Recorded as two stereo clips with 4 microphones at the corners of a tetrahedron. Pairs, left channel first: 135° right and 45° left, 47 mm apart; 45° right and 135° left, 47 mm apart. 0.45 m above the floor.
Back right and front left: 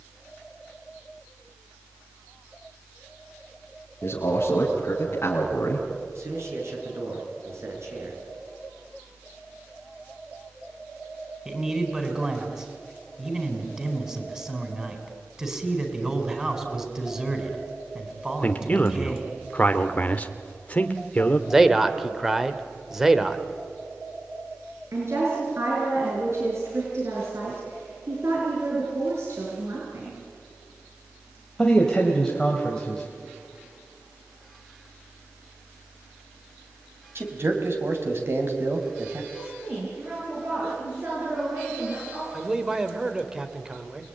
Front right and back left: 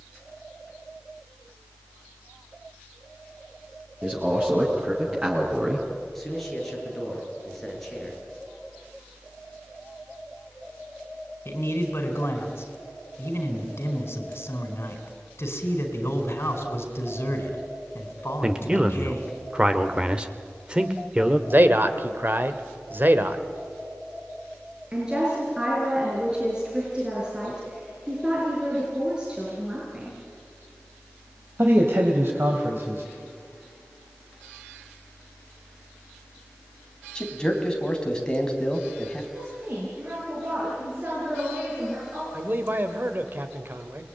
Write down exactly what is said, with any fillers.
Is also a perfect allegory. As soon as she had shut the door and set a chair, it needed but a glance, even in the dimness of the summer night, to see that the old house was deserted and falling to decay. Think ill of you, cried old Grannis. Think ill of... Zadok, he cried. Zadok. And just as Ida and the witches drifted out of sight, he thought he heard the forest children laughing. But he attended his conferences. Chip jerked his horse to a standstill and kept... Listen, your Uncle Robert can sell her away from her own... I believe I have heard of Captain Conway.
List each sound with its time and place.
4.0 s a man speaking: 170° right, 5 m; by 5.9 s 160° right, 3.5 m
6.1 s a man speaking: 35° left, 8 m
11.4 s a man speaking: 30° right, 4.5 m
18.4 s a man speaking: 170° right, 1.4 m
21.5 s a man speaking: 125° left, 1.8 m
24.9 s a woman speaking: 60° left, 6 m
31.6 s a man speaking: 150° left, 3 m
37.1 s a man speaking: 25° left, 4 m
39.3 s a woman speaking: 85° left, 10 m
42.3 s a man speaking: 120° left, 2 m